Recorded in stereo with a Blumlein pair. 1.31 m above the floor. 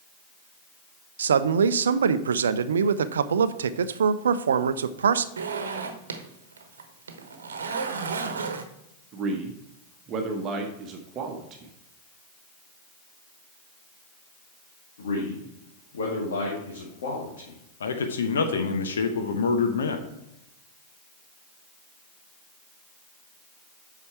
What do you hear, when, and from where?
1.2 s a man speaking: 65° right, 0.5 m
5.4 s a zipper: 65° right, 1.0 m
9.1 s a man speaking: 30° right, 1.1 m
15.0 s a man speaking: 60° left, 2.5 m
17.8 s a man speaking: 65° left, 0.9 m